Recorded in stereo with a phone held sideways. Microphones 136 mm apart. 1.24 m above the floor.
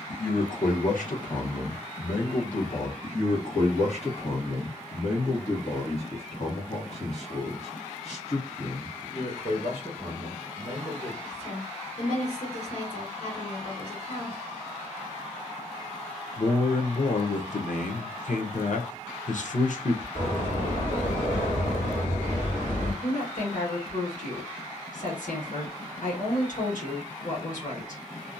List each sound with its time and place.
0.1 s a man speaking: 80° left, 1.0 m
3.0 s a man speaking: 55° left (ahead or behind), 1.1 m
9.0 s a man speaking: 50° left (ahead or behind), 1.6 m
11.2 s a woman speaking: 60° left (ahead or behind), 1.7 m
16.4 s a man speaking: 70° left (ahead or behind), 0.6 m
20.1 s a door slam: 70° left (ahead or behind), 1.7 m
23.0 s a woman speaking: 75° left (ahead or behind), 1.3 m